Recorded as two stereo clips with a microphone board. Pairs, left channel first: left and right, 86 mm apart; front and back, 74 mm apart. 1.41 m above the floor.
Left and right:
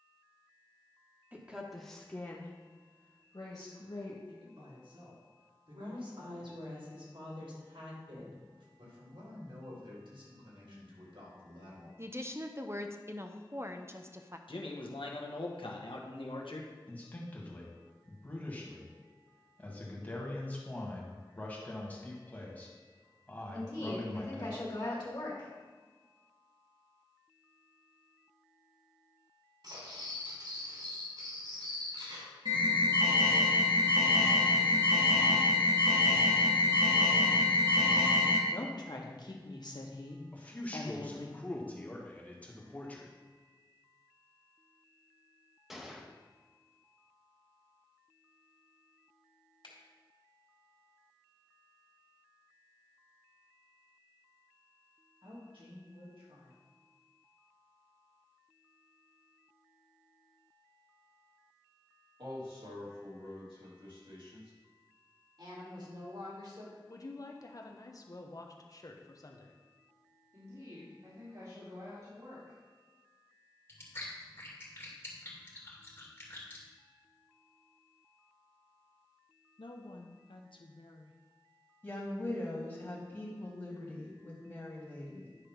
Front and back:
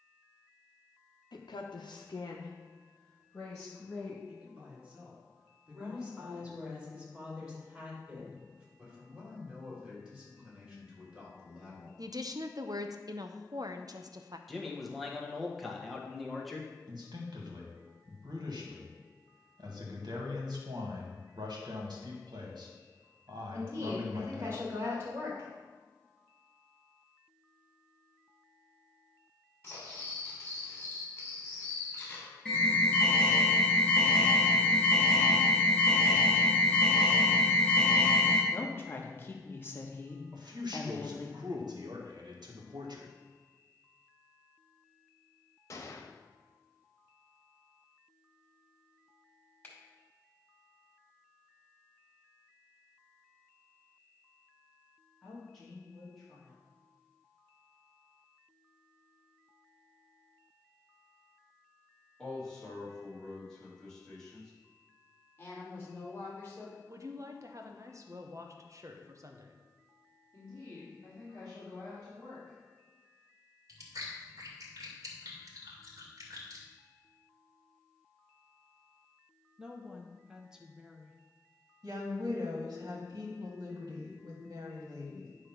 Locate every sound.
1.3 s a woman speaking: 20° right, 1.1 m; by 4.2 s 60° left, 2.0 m
4.3 s a man speaking: 105° right, 3.5 m
5.7 s a woman speaking: 100° right, 3 m
8.8 s a man speaking: 100° right, 3.5 m
12.0 s a woman speaking: 150° right, 0.7 m
14.5 s a man speaking: 90° left, 1.3 m
16.9 s a man speaking: 160° left, 1.9 m
23.5 s a woman speaking: 125° left, 2 m
29.6 s cutlery clinking: 60° right, 3 m
32.5 s an alarm: 75° right, 2.5 m
38.5 s a woman speaking: 60° left, 1.2 m
40.3 s a man speaking: 165° left, 1.5 m
45.7 s a gunshot: 5° right, 0.9 m
49.6 s a finger snap: 70° left, 2 m
55.2 s a woman speaking: 85° right, 3 m
62.2 s a man speaking: 80° right, 3 m
65.4 s a woman speaking: 60° right, 2.5 m
66.9 s a woman speaking: 135° left, 1.0 m
70.3 s a woman speaking: 65° right, 2.5 m
73.7 s chewing: 150° left, 2.0 m
79.6 s a woman speaking: 100° left, 0.7 m
81.8 s a woman speaking: 160° left, 1.9 m